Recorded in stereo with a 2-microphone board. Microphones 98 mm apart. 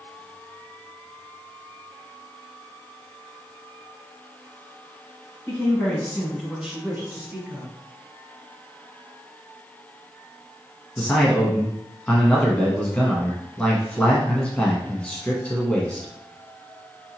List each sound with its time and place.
5.5 s a woman speaking: 25° left (ahead or behind), 1.3 m; by 7.7 s 30° right (ahead or behind), 1.9 m
11.0 s a man speaking: 15° left (ahead or behind), 1.0 m